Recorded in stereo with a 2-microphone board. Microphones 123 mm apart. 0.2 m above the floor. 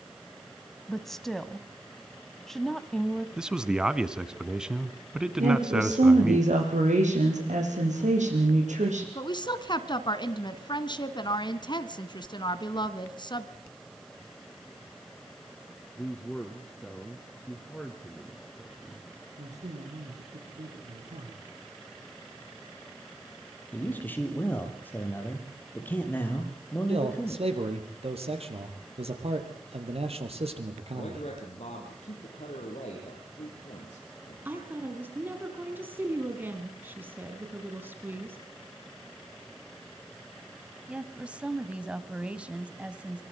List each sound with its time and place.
0.9 s a woman speaking: 5° left (ahead or behind), 1.2 m
3.4 s a man speaking: 5° right (ahead or behind), 1.7 m
5.4 s a woman speaking: 75° right (ahead or behind), 8 m
9.2 s a woman speaking: 35° left (ahead or behind), 2.0 m
16.0 s a man speaking: 5° left (ahead or behind), 3 m
19.4 s a man speaking: 70° right (ahead or behind), 5.5 m
23.7 s a man speaking: 15° left (ahead or behind), 5 m
26.9 s a man speaking: 55° right (ahead or behind), 4.5 m
30.9 s a man speaking: 50° left (ahead or behind), 8 m
34.5 s a woman speaking: 15° right (ahead or behind), 6 m
40.9 s a woman speaking: 10° right (ahead or behind), 1.6 m